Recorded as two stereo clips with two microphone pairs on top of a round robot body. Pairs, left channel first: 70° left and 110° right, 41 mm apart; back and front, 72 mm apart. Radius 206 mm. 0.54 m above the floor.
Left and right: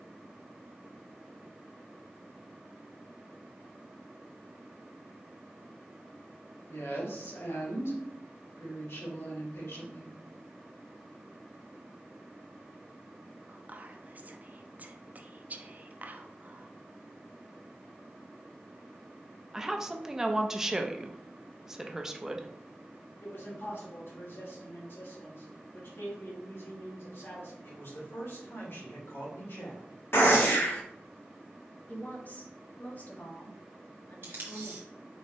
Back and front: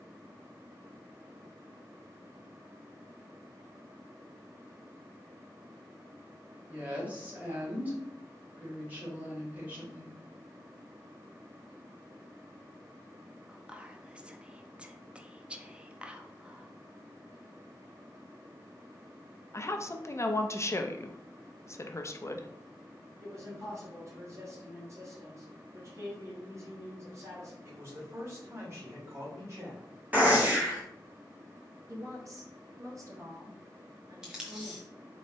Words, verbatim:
Yes, and? Queried Chauvelin impatiently. You are listening to D J Outlaw. I have something I want to show you, said Hurstwood. It was impossible to resist an insistence, which gave me an easy means of satisfaction. It was the first time she had called me Chad. He wants, most of all, autonomy.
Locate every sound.
6.7 s a woman speaking: 70° left, 2.5 m
13.5 s whispering: 80° right, 0.8 m
19.5 s a woman speaking: 175° left, 0.8 m
23.2 s a man speaking: 50° left, 2 m
27.6 s a man speaking: 55° left, 2.5 m
30.1 s a gunshot: 70° left, 1.7 m
31.9 s a woman speaking: 35° left, 1.7 m
34.2 s tape being pulled: 75° right, 0.5 m